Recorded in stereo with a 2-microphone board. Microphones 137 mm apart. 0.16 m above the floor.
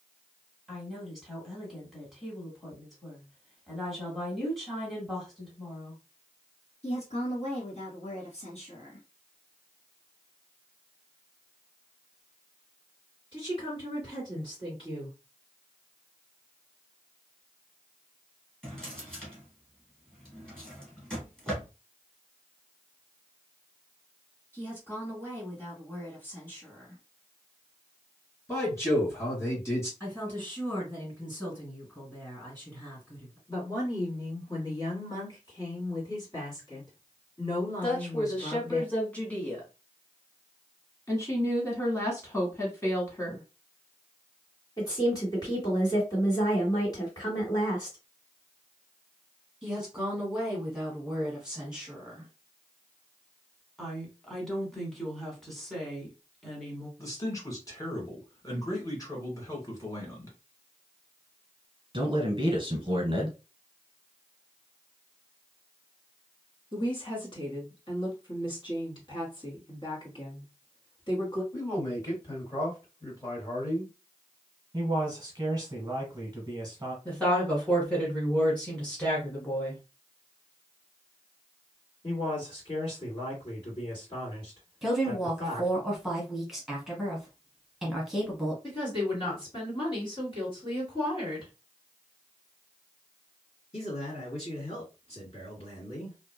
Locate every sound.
0.7 s a woman speaking: centre (ahead or behind), 1.5 m
6.8 s a woman speaking: 55° left (ahead or behind), 1.9 m
13.3 s a woman speaking: 35° left (ahead or behind), 1.9 m
18.6 s a drawer: 5° left (ahead or behind), 1.3 m
24.5 s a woman speaking: 15° left (ahead or behind), 1.9 m
28.5 s a man speaking: 20° left (ahead or behind), 2 m
30.0 s a woman speaking: 15° left (ahead or behind), 2.5 m
33.5 s a woman speaking: 25° left (ahead or behind), 1.7 m
37.8 s a woman speaking: 10° left (ahead or behind), 1.2 m
41.1 s a woman speaking: 20° left (ahead or behind), 1.2 m
44.8 s a woman speaking: 25° left (ahead or behind), 1.8 m
49.6 s a woman speaking: 5° right (ahead or behind), 1.1 m
53.8 s a woman speaking: centre (ahead or behind), 1.0 m
57.0 s a man speaking: 25° left (ahead or behind), 1.4 m
61.9 s a man speaking: 35° right (ahead or behind), 1.3 m
66.7 s a woman speaking: 35° left (ahead or behind), 1.2 m
71.5 s a man speaking: 25° left (ahead or behind), 2.5 m
74.7 s a man speaking: 30° right (ahead or behind), 1.3 m
77.0 s a woman speaking: 10° left (ahead or behind), 1.1 m
82.0 s a man speaking: 35° left (ahead or behind), 2 m
84.8 s a woman speaking: centre (ahead or behind), 1.3 m
88.6 s a woman speaking: 35° left (ahead or behind), 1.9 m
93.7 s a man speaking: 40° left (ahead or behind), 2 m